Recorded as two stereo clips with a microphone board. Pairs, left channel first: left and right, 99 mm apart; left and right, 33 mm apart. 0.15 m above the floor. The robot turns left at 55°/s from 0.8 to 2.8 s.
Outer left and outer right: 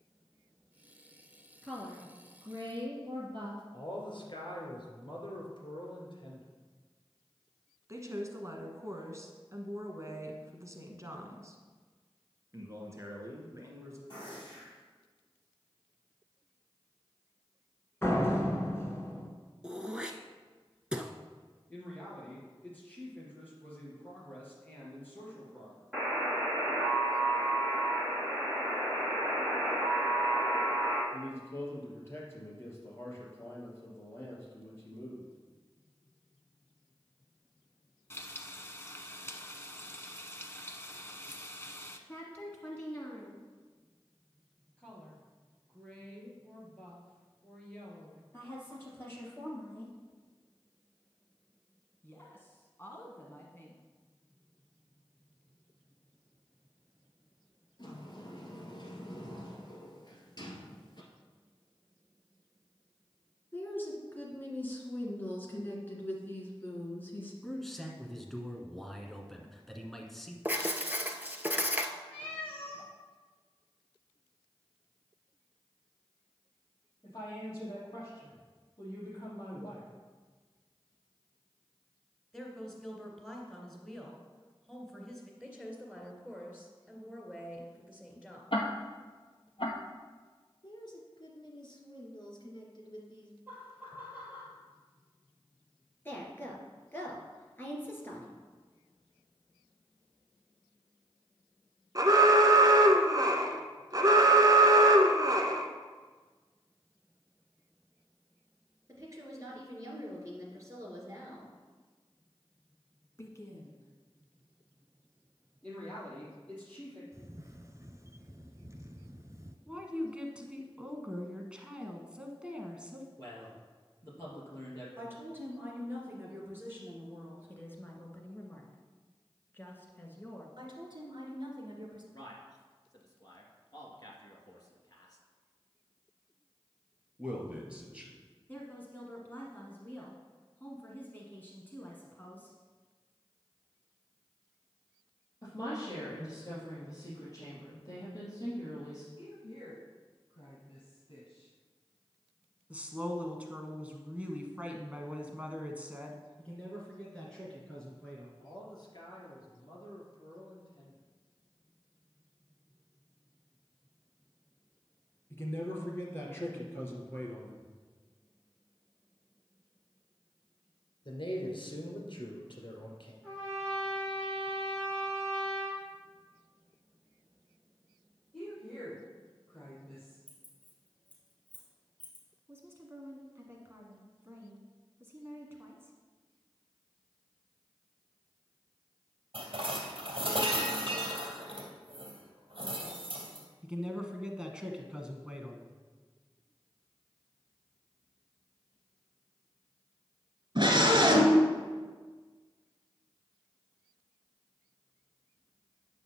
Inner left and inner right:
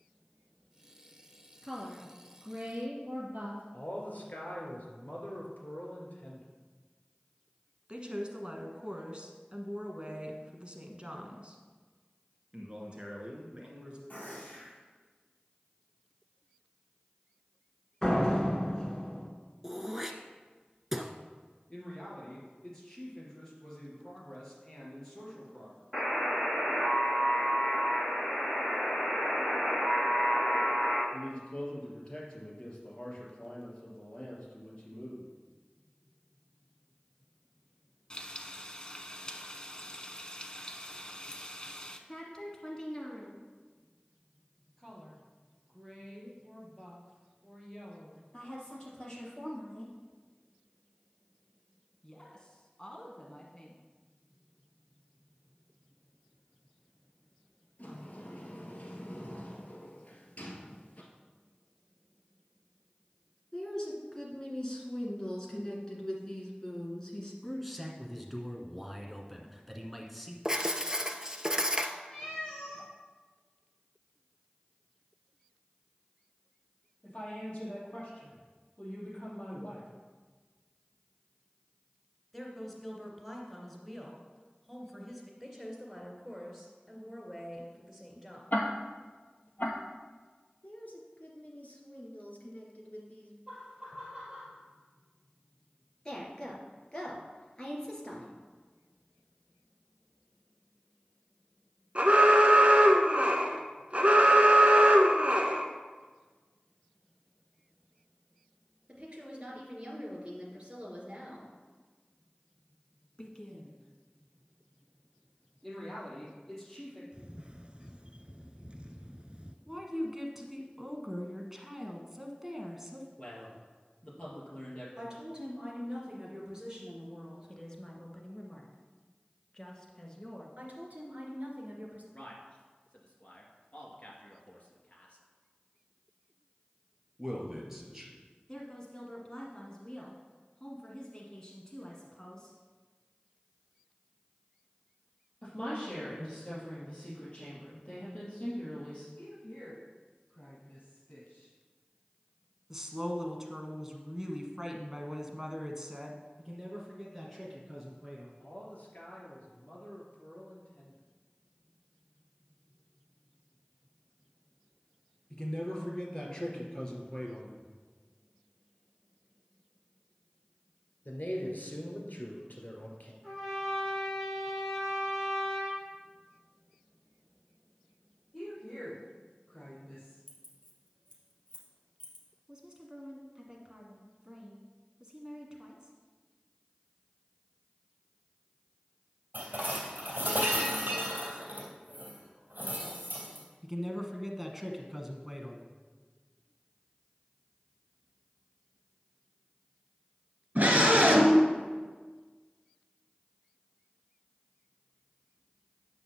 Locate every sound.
1.6 s a woman speaking: 5° left, 2 m; by 3.6 s 60° right, 2 m
3.7 s a man speaking: 55° left (ahead or behind), 2.5 m
7.9 s a woman speaking: 35° right (ahead or behind), 1.2 m
12.5 s a man speaking: 30° right (ahead or behind), 1.9 m
14.1 s a gunshot: 50° left (ahead or behind), 3.5 m
18.0 s a door slam: 25° left (ahead or behind), 1.6 m
19.6 s throat clearing: 10° right (ahead or behind), 0.9 m
21.7 s a man speaking: 20° left (ahead or behind), 3.5 m
25.9 s a buzzer: 5° right (ahead or behind), 2.5 m
31.1 s a man speaking: 25° left (ahead or behind), 3 m
38.1 s frying: 25° left (ahead or behind), 0.7 m
42.1 s a woman speaking: 15° left (ahead or behind), 1.6 m
44.8 s a woman speaking: 10° left (ahead or behind), 2.5 m
48.3 s a woman speaking: 25° left (ahead or behind), 3.5 m
52.0 s a woman speaking: 25° left (ahead or behind), 1.2 m
57.8 s a sliding door: 50° left (ahead or behind), 1.8 m
63.5 s a woman speaking: 20° left (ahead or behind), 2 m
67.4 s a man speaking: 5° left (ahead or behind), 1.5 m
70.5 s writing: 20° right (ahead or behind), 0.8 m
72.1 s a cat meowing: 15° left (ahead or behind), 3 m
77.0 s a woman speaking: 40° left (ahead or behind), 4.5 m
82.3 s a woman speaking: 5° left (ahead or behind), 2 m
85.4 s a woman speaking: centre (ahead or behind), 2 m
88.5 s ticking: 65° left (ahead or behind), 1.5 m
90.6 s a woman speaking: 50° left (ahead or behind), 2.5 m
93.5 s laughter: 15° right (ahead or behind), 3 m
96.0 s a woman speaking: 20° left (ahead or behind), 2.5 m
102.0 s an alarm: 40° right (ahead or behind), 1.0 m
108.9 s a woman speaking: 35° right (ahead or behind), 2.5 m
113.2 s a woman speaking: 30° left (ahead or behind), 1.5 m
115.6 s a man speaking: 15° left (ahead or behind), 3.5 m
117.1 s a camera shutter: 35° right (ahead or behind), 0.7 m
119.7 s a woman speaking: 10° right (ahead or behind), 1.1 m
123.2 s a man speaking: 30° left (ahead or behind), 3.5 m
125.0 s a woman speaking: 20° right (ahead or behind), 2.5 m
127.5 s a woman speaking: 20° left (ahead or behind), 1.7 m
130.6 s a woman speaking: 50° right (ahead or behind), 2.5 m
132.1 s a man speaking: 40° left (ahead or behind), 2 m
137.2 s a man speaking: 10° right (ahead or behind), 2.5 m
138.5 s a woman speaking: 20° left (ahead or behind), 1.1 m
145.4 s a woman speaking: 35° left (ahead or behind), 3.5 m
149.2 s a woman speaking: 60° left (ahead or behind), 2.5 m
152.7 s a woman speaking: 15° right (ahead or behind), 1.1 m
156.4 s a man speaking: 10° left (ahead or behind), 2 m
158.4 s a man speaking: 45° left (ahead or behind), 3 m
165.3 s a man speaking: 25° left (ahead or behind), 2.5 m
171.1 s a man speaking: 60° left (ahead or behind), 2 m
173.2 s a trumpet: 10° left (ahead or behind), 3.5 m
178.3 s a woman speaking: 10° left (ahead or behind), 4 m
180.3 s keys jangling: 15° left (ahead or behind), 2.5 m
182.5 s a woman speaking: 25° right (ahead or behind), 1.7 m
189.3 s dishes clattering: 65° right (ahead or behind), 2.5 m
193.6 s a man speaking: 10° right (ahead or behind), 1.0 m
200.6 s a scream: 55° right (ahead or behind), 1.8 m